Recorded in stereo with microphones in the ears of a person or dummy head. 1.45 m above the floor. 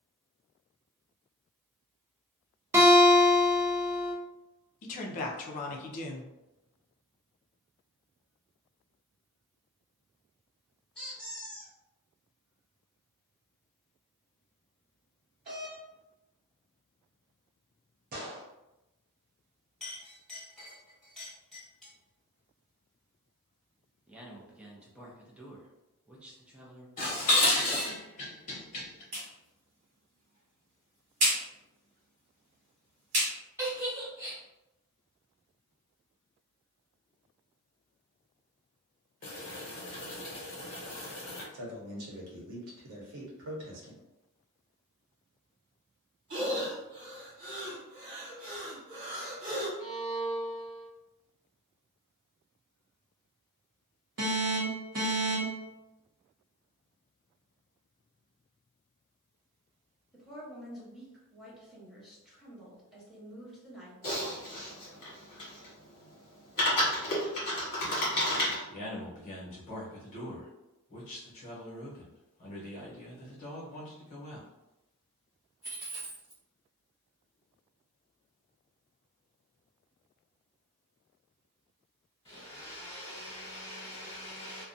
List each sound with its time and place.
2.7 s a guitar: 10° right (ahead or behind), 0.6 m
4.8 s a man speaking: 45° left (ahead or behind), 0.6 m
10.9 s a squeak: 5° left (ahead or behind), 1.6 m
15.4 s a doorbell: 35° right (ahead or behind), 1.5 m
18.1 s a gunshot: 35° right (ahead or behind), 0.6 m
19.8 s a clink: centre (ahead or behind), 1.3 m
24.1 s a man speaking: 10° right (ahead or behind), 0.7 m
27.0 s dishes clattering: 40° left (ahead or behind), 1.0 m
29.1 s a clap: 45° right (ahead or behind), 1.2 m
33.6 s a giggle: 15° right (ahead or behind), 0.7 m
39.2 s boiling: 40° left (ahead or behind), 0.9 m
41.5 s a man speaking: 65° right (ahead or behind), 0.9 m
46.3 s breathing: 40° right (ahead or behind), 1.6 m
49.8 s a violin: 5° right (ahead or behind), 0.7 m
54.2 s an alarm: 55° right (ahead or behind), 1.1 m
60.1 s a woman speaking: centre (ahead or behind), 1.1 m
64.0 s typing on a keyboard: 40° left (ahead or behind), 1.2 m
68.7 s a man speaking: 35° left (ahead or behind), 0.9 m
75.6 s a dropped coin: 15° right (ahead or behind), 0.8 m
82.2 s a blender: 20° left (ahead or behind), 1.7 m